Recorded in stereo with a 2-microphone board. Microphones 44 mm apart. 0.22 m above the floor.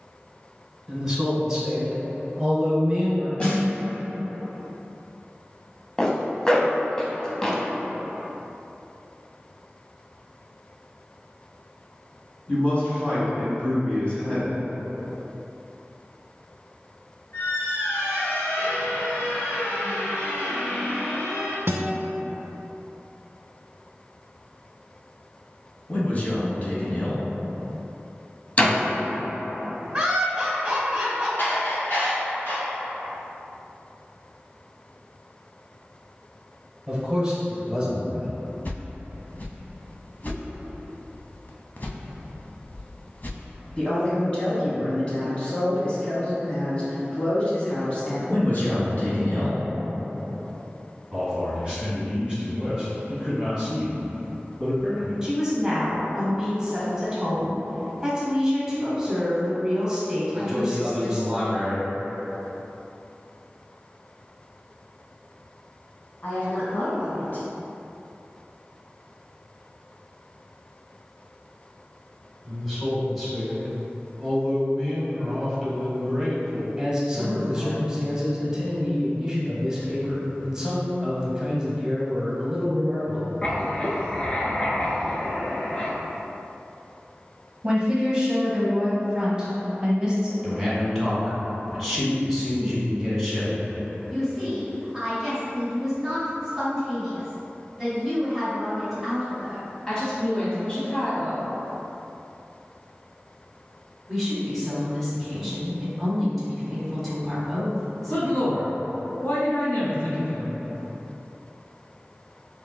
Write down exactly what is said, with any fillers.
And the Sultan stated, although men are You must fight and bring me his head. When was your uncle taken ill? Of course, it wasn't right. The only hotel keeper in the town sold his kettles and pans, closed his house, and... When was your uncle taken ill? How far it extended east and west, he could not see. But apparently... She was now, on being settled at home, at leisure to observe the real state I of her sister's... I joined the others in the library. I have not thought about it. And the Sultan stated, although men are often ungrateful... As some of the circumstances attending the issue of this paper, and some of the kinds of gear were a little remarkable. When figures show their royal front and mists of... Don't have no talk, but shoot as soon as you can get a show. You see, I guess it was not spontaneous, that you have rung it out with her. I just flew in from Chicago. We shouldn't be so on this occasion, if only to be faithful to our oath. Good Lord, why did I never think of you?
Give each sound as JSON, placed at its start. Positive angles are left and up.
{"t": 0.9, "sound": "a man speaking", "side_deg": -5, "distance_m": 1.7}
{"t": 3.4, "sound": "a snare drum", "side_deg": 25, "distance_m": 1.2}
{"t": 6.0, "sound": "a zipper", "side_deg": 15, "distance_m": 0.6}
{"t": 12.5, "sound": "a man speaking", "side_deg": 30, "distance_m": 1.6}
{"t": 17.3, "sound": "a squeak", "side_deg": 60, "distance_m": 1.1}
{"t": 21.7, "sound": "a guitar", "side_deg": -65, "distance_m": 0.5}
{"t": 25.9, "sound": "a man speaking", "side_deg": 35, "distance_m": 1.2}
{"t": 28.6, "sound": "a door slam", "side_deg": 30, "distance_m": 0.9}
{"t": 29.9, "sound": "laughter", "side_deg": -10, "distance_m": 1.3}
{"t": 31.4, "sound": "dishes clattering", "side_deg": 55, "distance_m": 1.7}
{"t": 36.9, "sound": "a man speaking", "side_deg": -20, "distance_m": 1.1}
{"t": 38.6, "sound": "a whoosh", "side_deg": 45, "distance_m": 0.7}
{"t": 43.8, "sound": "a woman speaking", "side_deg": 25, "distance_m": 1.4}
{"t": 48.3, "sound": "a man speaking", "side_deg": 50, "distance_m": 1.7}
{"t": 51.1, "sound": "a man speaking", "side_deg": -15, "distance_m": 1.9}
{"t": 55.2, "sound": "a woman speaking", "side_deg": -15, "distance_m": 1.0}
{"t": 60.3, "sound": "a man speaking", "side_deg": -5, "distance_m": 1.9}
{"t": 66.2, "sound": "a woman speaking", "side_deg": 45, "distance_m": 1.4}
{"t": 72.5, "sound": "a man speaking", "side_deg": 0, "distance_m": 1.3}
{"t": 76.8, "sound": "a man speaking", "side_deg": -15, "distance_m": 0.9}
{"t": 83.4, "sound": "writing", "side_deg": 25, "distance_m": 0.7}
{"t": 87.6, "sound": "a woman speaking", "side_deg": -20, "distance_m": 1.2}
{"t": 90.4, "sound": "a man speaking", "side_deg": 0, "distance_m": 1.7}
{"t": 94.1, "sound": "a woman speaking", "side_deg": -5, "distance_m": 2.0}
{"t": 99.9, "sound": "a woman speaking", "side_deg": 20, "distance_m": 1.1}
{"t": 104.1, "sound": "a woman speaking", "side_deg": 0, "distance_m": 1.5}
{"t": 108.1, "sound": "a man speaking", "side_deg": 50, "distance_m": 1.7}